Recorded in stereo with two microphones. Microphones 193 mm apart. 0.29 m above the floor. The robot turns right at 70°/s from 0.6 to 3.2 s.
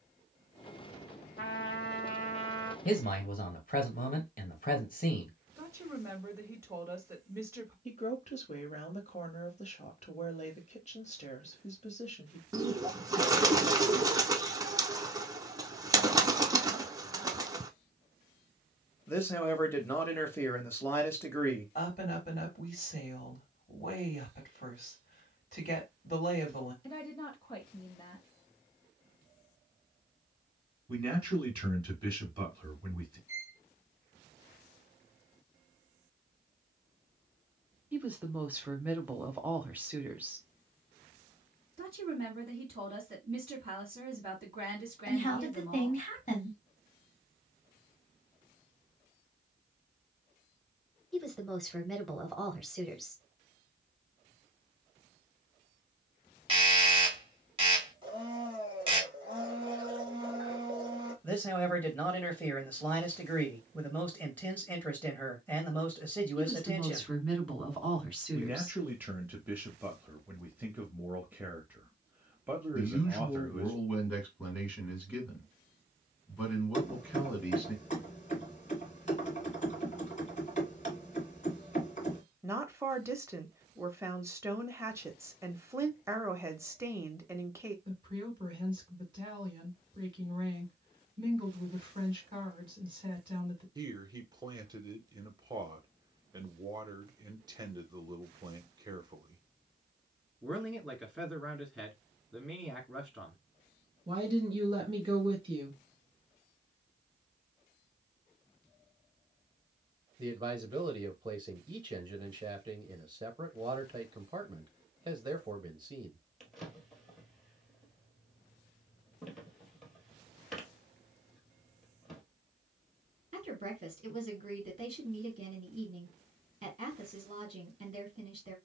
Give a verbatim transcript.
His mind was on the present moment and the present scene. Don't you remember that he told us that Mister P- He groped his way round the corner of the shop to where lay the kitchen stairs, whose position he... This, however, did not interfere in the slightest degree. Up and up and up we sailed, way up at first, to get the lay of the land. And I did not quite mean that. We naturally turn to Bishop Butler when we think. He was the most formidable of all her suitors. Don't you remember that he told us that Mister Palliser is about the grandest grandee of them all? And how did the thing happen? He was the most formidable of all her suitors. This, however, did not interfere in the slightest degree with the most intense interest in her and the most assiduous attention. He was the most formidable of all her suitors. We naturally turn to Bishop Butler when we think of moral character. Butler the is an author who is... The usual whirlwind explanation is given, but in what localities... Not far distant were found stone hatchets and flint arrowheads stained and encased. The Preobrazhensk battalion, breaking rank, mingled with the French guards and sat down at the... Here he planted it in a pot and watered and tended the little plant carefully. Whirling it like a feather round his head, the maniac rushed on. Why didn't you let me go with you? The advisability of placing each engine and shafting in a separate watertight compartment has therefore been seen. After breakfast, it was agreed that they should meet again in the evening at Athos's lodging and there finish their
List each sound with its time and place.
1.4 s a trumpet: 70° left, 1.1 m; by 2.8 s 170° left, 1.1 m
2.9 s a man speaking: 45° left (ahead or behind), 1.3 m
5.6 s a woman speaking: 15° right (ahead or behind), 1.4 m
7.8 s a woman speaking: 35° left (ahead or behind), 1.1 m
12.5 s a bird: 20° right (ahead or behind), 0.5 m
19.1 s a man speaking: 10° left (ahead or behind), 0.9 m
21.8 s a woman speaking: 40° left (ahead or behind), 2 m
26.8 s a woman speaking: 25° left (ahead or behind), 1.1 m
30.9 s a man speaking: 25° right (ahead or behind), 3 m
33.3 s a violin: 15° right (ahead or behind), 0.9 m
37.9 s a woman speaking: 10° right (ahead or behind), 0.9 m
41.8 s a woman speaking: 30° right (ahead or behind), 3 m
45.1 s a woman speaking: 40° left (ahead or behind), 1.9 m
51.1 s a woman speaking: centre (ahead or behind), 1.2 m
56.5 s a doorbell: 30° right (ahead or behind), 1.8 m
58.0 s a blender: 25° right (ahead or behind), 2 m
61.2 s a man speaking: 10° left (ahead or behind), 1.6 m
66.4 s a woman speaking: 5° right (ahead or behind), 2.5 m
68.3 s a man speaking: 10° right (ahead or behind), 1.0 m
72.7 s a man speaking: 10° right (ahead or behind), 3 m
76.7 s keys jangling: 40° left (ahead or behind), 1.8 m
82.4 s a woman speaking: 15° right (ahead or behind), 0.9 m
87.8 s a woman speaking: 25° right (ahead or behind), 3.5 m
93.8 s a man speaking: 20° right (ahead or behind), 1.0 m
100.4 s a man speaking: centre (ahead or behind), 2.5 m
104.1 s a woman speaking: 25° right (ahead or behind), 1.4 m
110.2 s a man speaking: 25° right (ahead or behind), 1.1 m
116.4 s a drawer: centre (ahead or behind), 1.6 m
123.3 s a woman speaking: 35° right (ahead or behind), 3 m